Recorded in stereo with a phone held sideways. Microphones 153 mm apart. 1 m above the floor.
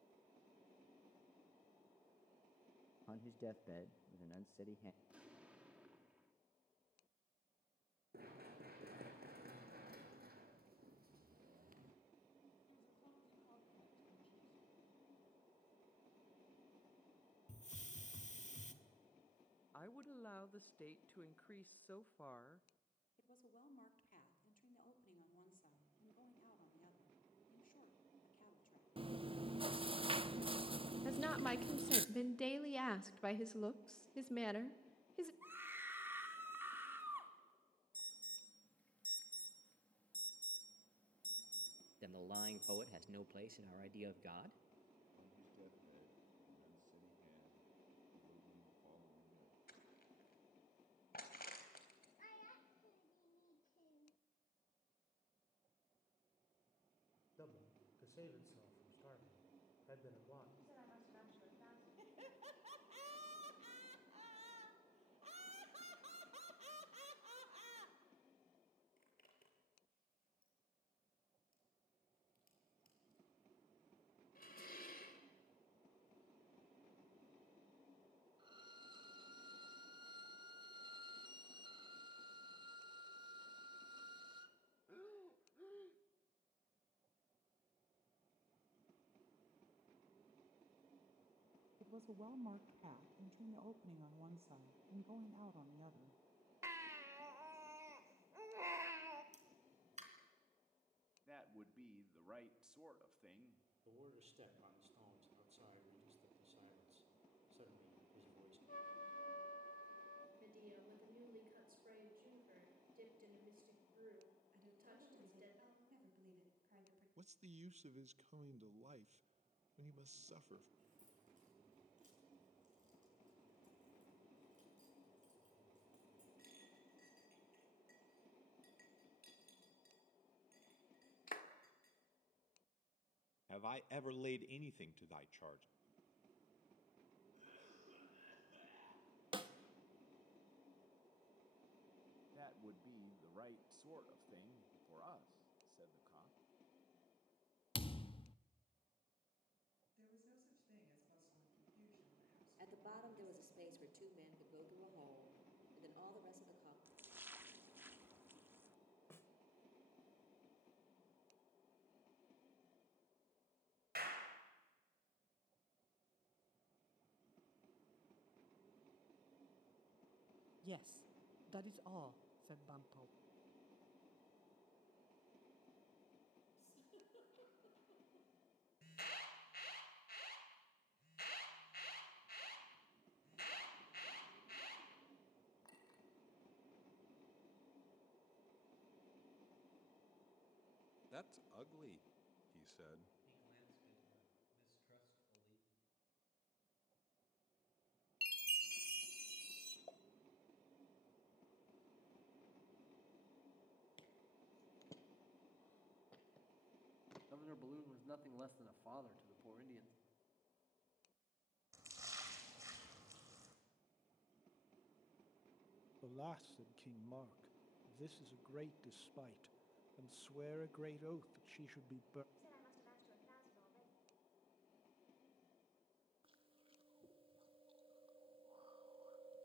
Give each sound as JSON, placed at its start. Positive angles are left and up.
{"t": 3.1, "sound": "a man speaking", "side_deg": 15, "distance_m": 0.5}
{"t": 5.0, "sound": "an explosion", "side_deg": -10, "distance_m": 2.5}
{"t": 8.1, "sound": "running footsteps", "side_deg": -75, "distance_m": 5.5}
{"t": 12.7, "sound": "a woman speaking", "side_deg": 35, "distance_m": 7.5}
{"t": 17.5, "sound": "a hiss", "side_deg": 50, "distance_m": 1.5}
{"t": 19.7, "sound": "a woman speaking", "side_deg": 10, "distance_m": 0.6}
{"t": 23.2, "sound": "a woman speaking", "side_deg": 60, "distance_m": 2.5}
{"t": 29.0, "sound": "chewing", "side_deg": -35, "distance_m": 0.6}
{"t": 31.1, "sound": "a woman speaking", "side_deg": 5, "distance_m": 1.3}
{"t": 35.4, "sound": "a scream", "side_deg": -15, "distance_m": 3.0}
{"t": 37.9, "sound": "an alarm", "side_deg": 10, "distance_m": 1.9}
{"t": 42.0, "sound": "a man speaking", "side_deg": -65, "distance_m": 0.8}
{"t": 45.2, "sound": "a man speaking", "side_deg": -55, "distance_m": 1.9}
{"t": 49.7, "sound": "crushing", "side_deg": 70, "distance_m": 3.0}
{"t": 52.2, "sound": "a child speaking", "side_deg": 55, "distance_m": 1.0}
{"t": 57.4, "sound": "a man speaking", "side_deg": 20, "distance_m": 4.0}
{"t": 60.6, "sound": "a woman speaking", "side_deg": -5, "distance_m": 5.0}
{"t": 62.0, "sound": "laughter", "side_deg": -45, "distance_m": 2.5}
{"t": 69.0, "sound": "a zipper", "side_deg": 65, "distance_m": 6.0}
{"t": 74.3, "sound": "dishes clattering", "side_deg": 65, "distance_m": 3.0}
{"t": 78.4, "sound": "a violin", "side_deg": -30, "distance_m": 1.5}
{"t": 84.9, "sound": "breathing", "side_deg": 10, "distance_m": 1.2}
{"t": 91.8, "sound": "a woman speaking", "side_deg": -40, "distance_m": 0.9}
{"t": 96.6, "sound": "a baby crying", "side_deg": -15, "distance_m": 2.0}
{"t": 99.3, "sound": "a pop", "side_deg": -45, "distance_m": 3.5}
{"t": 101.3, "sound": "a man speaking", "side_deg": -5, "distance_m": 1.7}
{"t": 103.8, "sound": "a man speaking", "side_deg": -45, "distance_m": 3.5}
{"t": 108.7, "sound": "a trumpet", "side_deg": 60, "distance_m": 1.2}
{"t": 110.4, "sound": "a woman speaking", "side_deg": -65, "distance_m": 5.0}
{"t": 114.5, "sound": "a woman speaking", "side_deg": -60, "distance_m": 8.0}
{"t": 117.2, "sound": "a man speaking", "side_deg": -45, "distance_m": 0.7}
{"t": 120.8, "sound": "keys jangling", "side_deg": -50, "distance_m": 8.0}
{"t": 126.4, "sound": "a clink", "side_deg": -75, "distance_m": 6.0}
{"t": 131.3, "sound": "a clap", "side_deg": 60, "distance_m": 1.9}
{"t": 133.5, "sound": "a man speaking", "side_deg": 50, "distance_m": 0.7}
{"t": 137.3, "sound": "a cough", "side_deg": -50, "distance_m": 5.0}
{"t": 139.3, "sound": "a snare drum", "side_deg": -30, "distance_m": 1.4}
{"t": 142.3, "sound": "a man speaking", "side_deg": -25, "distance_m": 0.6}
{"t": 147.8, "sound": "a thud", "side_deg": 35, "distance_m": 0.6}
{"t": 150.0, "sound": "a woman speaking", "side_deg": -70, "distance_m": 8.0}
{"t": 152.6, "sound": "a woman speaking", "side_deg": -65, "distance_m": 3.0}
{"t": 156.8, "sound": "a splash", "side_deg": -15, "distance_m": 0.5}
{"t": 159.1, "sound": "a snare drum", "side_deg": 15, "distance_m": 0.9}
{"t": 163.9, "sound": "a clap", "side_deg": -80, "distance_m": 4.5}
{"t": 170.6, "sound": "a man speaking", "side_deg": -30, "distance_m": 0.5}
{"t": 176.6, "sound": "a giggle", "side_deg": 45, "distance_m": 4.5}
{"t": 178.8, "sound": "an alarm", "side_deg": 80, "distance_m": 4.0}
{"t": 185.7, "sound": "a clink", "side_deg": 25, "distance_m": 3.5}
{"t": 191.1, "sound": "a man speaking", "side_deg": 0, "distance_m": 0.8}
{"t": 193.2, "sound": "a man speaking", "side_deg": 75, "distance_m": 6.0}
{"t": 198.2, "sound": "a chime", "side_deg": -80, "distance_m": 1.3}
{"t": 199.9, "sound": "a pop", "side_deg": 40, "distance_m": 0.5}
{"t": 204.0, "sound": "footsteps", "side_deg": 35, "distance_m": 1.3}
{"t": 207.3, "sound": "a man speaking", "side_deg": -10, "distance_m": 2.0}
{"t": 211.7, "sound": "a splash", "side_deg": -20, "distance_m": 3.5}
{"t": 216.0, "sound": "a man speaking", "side_deg": 0, "distance_m": 0.7}
{"t": 222.3, "sound": "a woman speaking", "side_deg": 15, "distance_m": 5.0}
{"t": 226.2, "sound": "chewing", "side_deg": -35, "distance_m": 1.1}